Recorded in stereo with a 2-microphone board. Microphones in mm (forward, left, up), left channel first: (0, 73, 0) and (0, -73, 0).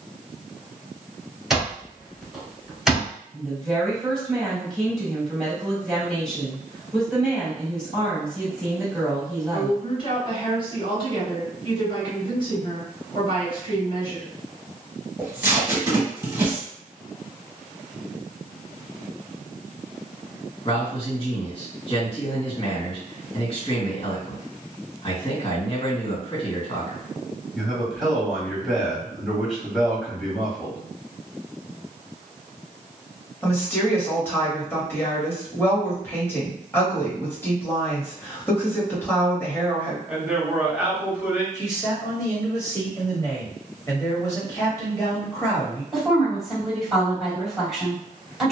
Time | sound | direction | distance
1.5 | an alarm clock | 5° right (ahead or behind) | 1.4 m
3.3 | a woman speaking | 5° left (ahead or behind) | 1.9 m
9.5 | a woman speaking | 35° left (ahead or behind) | 1.9 m
15.2 | tape being pulled | 15° right (ahead or behind) | 1.8 m
20.6 | a man speaking | 35° left (ahead or behind) | 1.9 m
27.6 | a man speaking | centre (ahead or behind) | 1.4 m
33.4 | a woman speaking | 15° left (ahead or behind) | 1.0 m
40.1 | a man speaking | 10° right (ahead or behind) | 1.2 m
41.5 | a man speaking | 25° left (ahead or behind) | 1.2 m
45.9 | a woman speaking | centre (ahead or behind) | 1.8 m